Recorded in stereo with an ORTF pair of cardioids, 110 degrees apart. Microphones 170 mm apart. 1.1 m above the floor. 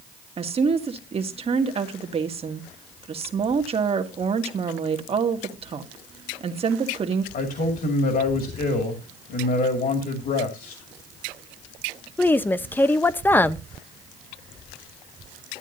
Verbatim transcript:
As soon as it is turned out of the basin, put a small jar of orange marmalade all over the top, and send the pudding. I told him that I was ill and that I wanted rest. Please, Miss Katie, what's them?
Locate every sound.
0.4 s a woman speaking: 35° right, 1.6 m
7.3 s a man speaking: 55° left, 2.5 m
12.2 s a woman speaking: 10° left, 0.7 m